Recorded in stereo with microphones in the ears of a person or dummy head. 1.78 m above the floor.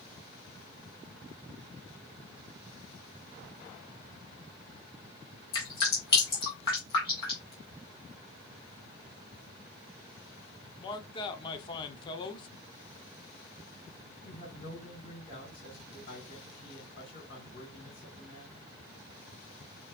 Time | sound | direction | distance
5.5 | dripping | 30° left (ahead or behind) | 3 m
10.8 | a man speaking | 25° left (ahead or behind) | 1.0 m
14.2 | a woman speaking | 60° left (ahead or behind) | 3 m